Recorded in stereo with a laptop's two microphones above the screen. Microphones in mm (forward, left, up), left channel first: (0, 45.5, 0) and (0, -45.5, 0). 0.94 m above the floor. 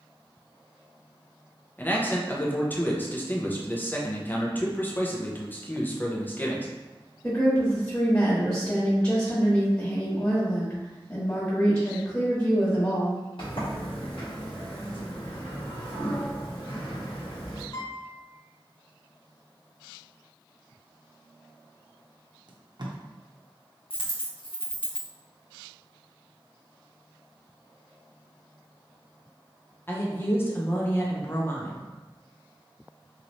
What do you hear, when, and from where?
1.8 s a man speaking: 20° left (ahead or behind), 0.7 m
7.2 s a woman speaking: 25° left (ahead or behind), 1.3 m
13.4 s a sliding door: 65° left (ahead or behind), 1.0 m
17.7 s a guitar: 55° left (ahead or behind), 1.7 m
22.5 s tape being pulled: 50° right (ahead or behind), 0.6 m
23.9 s a dropped coin: 65° left (ahead or behind), 0.6 m
29.9 s a woman speaking: 25° left (ahead or behind), 0.6 m